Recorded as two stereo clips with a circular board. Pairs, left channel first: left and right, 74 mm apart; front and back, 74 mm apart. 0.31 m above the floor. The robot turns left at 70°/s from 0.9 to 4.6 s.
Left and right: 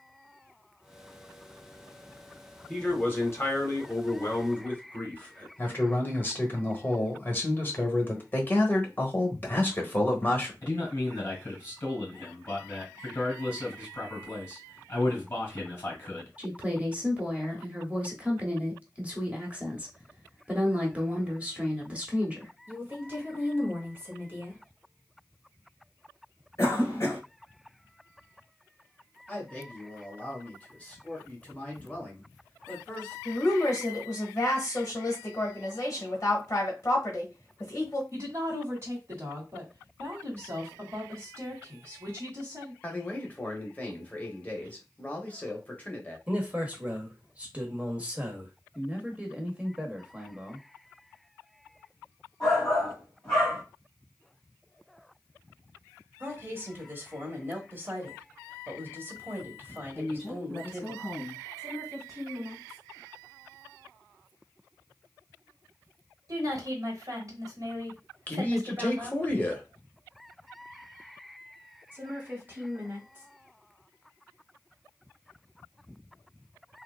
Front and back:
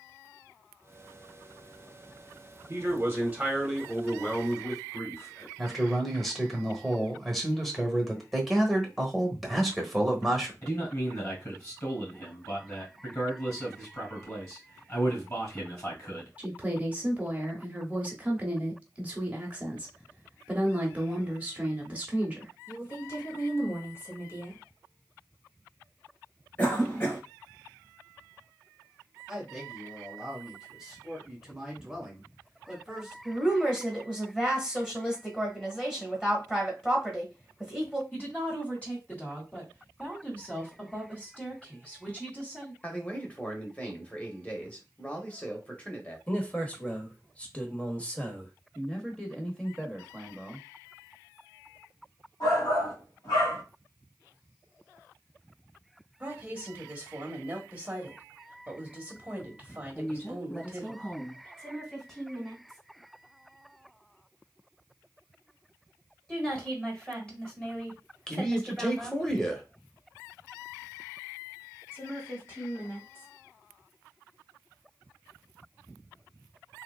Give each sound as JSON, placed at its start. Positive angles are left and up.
{"t": 2.7, "sound": "a man speaking", "azimuth_deg": 165, "distance_m": 1.3}
{"t": 5.6, "sound": "a man speaking", "azimuth_deg": 85, "distance_m": 1.0}
{"t": 8.3, "sound": "a man speaking", "azimuth_deg": 85, "distance_m": 1.0}
{"t": 10.6, "sound": "a man speaking", "azimuth_deg": 35, "distance_m": 2.5}
{"t": 16.4, "sound": "a woman speaking", "azimuth_deg": -140, "distance_m": 1.0}
{"t": 22.7, "sound": "a woman speaking", "azimuth_deg": -35, "distance_m": 1.5}
{"t": 26.6, "sound": "a cough", "azimuth_deg": 55, "distance_m": 2.0}
{"t": 29.3, "sound": "a man speaking", "azimuth_deg": 115, "distance_m": 1.4}
{"t": 33.2, "sound": "a woman speaking", "azimuth_deg": 70, "distance_m": 1.2}
{"t": 38.1, "sound": "a woman speaking", "azimuth_deg": -65, "distance_m": 1.4}
{"t": 42.8, "sound": "a man speaking", "azimuth_deg": 50, "distance_m": 0.9}
{"t": 46.3, "sound": "a man speaking", "azimuth_deg": -45, "distance_m": 0.9}
{"t": 48.8, "sound": "a man speaking", "azimuth_deg": -60, "distance_m": 0.9}
{"t": 52.4, "sound": "a shout", "azimuth_deg": 5, "distance_m": 2.0}
{"t": 56.2, "sound": "a woman speaking", "azimuth_deg": -125, "distance_m": 1.2}
{"t": 60.0, "sound": "a woman speaking", "azimuth_deg": 45, "distance_m": 2.0}
{"t": 61.6, "sound": "a woman speaking", "azimuth_deg": -85, "distance_m": 1.9}
{"t": 66.3, "sound": "a woman speaking", "azimuth_deg": -75, "distance_m": 1.6}
{"t": 68.3, "sound": "a man speaking", "azimuth_deg": 70, "distance_m": 0.9}
{"t": 71.9, "sound": "a woman speaking", "azimuth_deg": -35, "distance_m": 1.8}